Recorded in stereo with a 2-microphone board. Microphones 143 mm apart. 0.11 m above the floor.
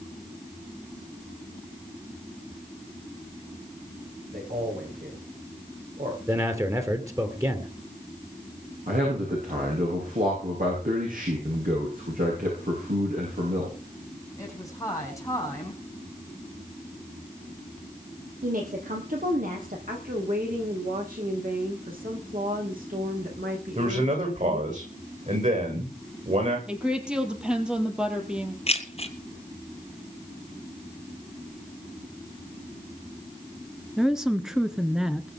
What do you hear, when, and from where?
4.3 s a man speaking: 75° right (ahead or behind), 6.5 m
6.3 s a man speaking: 20° right (ahead or behind), 2.5 m
8.9 s a man speaking: 75° right (ahead or behind), 7.5 m
14.4 s a woman speaking: 20° left (ahead or behind), 6.5 m
18.4 s a woman speaking: 70° right (ahead or behind), 4 m
19.9 s a woman speaking: 80° right, 7 m
23.8 s a man speaking: 60° right (ahead or behind), 7.5 m
26.7 s a woman speaking: 5° right (ahead or behind), 3 m
28.7 s keys jangling: 45° left (ahead or behind), 1.7 m
34.0 s a woman speaking: 5° right (ahead or behind), 1.1 m